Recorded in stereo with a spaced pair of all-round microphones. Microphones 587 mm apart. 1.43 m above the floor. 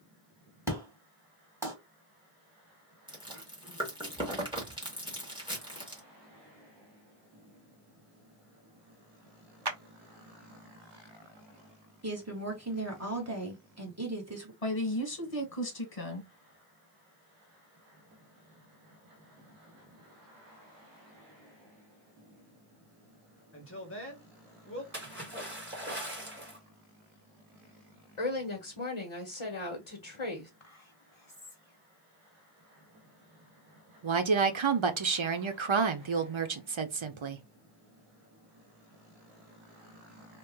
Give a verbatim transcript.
He has been working there all day, and Edith is... By the use of the acousticon, until then, we'll... Early next morning, I set out to trace. Why did I come but to share in your crime? The old merchant said simply.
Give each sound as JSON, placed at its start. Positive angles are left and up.
{"t": 0.7, "sound": "an explosion", "side_deg": -5, "distance_m": 1.9}
{"t": 3.1, "sound": "chewing", "side_deg": -10, "distance_m": 1.5}
{"t": 9.7, "sound": "a clap", "side_deg": -45, "distance_m": 0.7}
{"t": 12.0, "sound": "a woman speaking", "side_deg": -25, "distance_m": 1.7}
{"t": 14.6, "sound": "a woman speaking", "side_deg": 75, "distance_m": 1.5}
{"t": 23.5, "sound": "a woman speaking", "side_deg": 20, "distance_m": 1.1}
{"t": 24.9, "sound": "a splash", "side_deg": -20, "distance_m": 1.7}
{"t": 28.2, "sound": "a woman speaking", "side_deg": 60, "distance_m": 1.2}
{"t": 30.6, "sound": "whispering", "side_deg": 60, "distance_m": 1.2}
{"t": 34.0, "sound": "a woman speaking", "side_deg": -55, "distance_m": 0.6}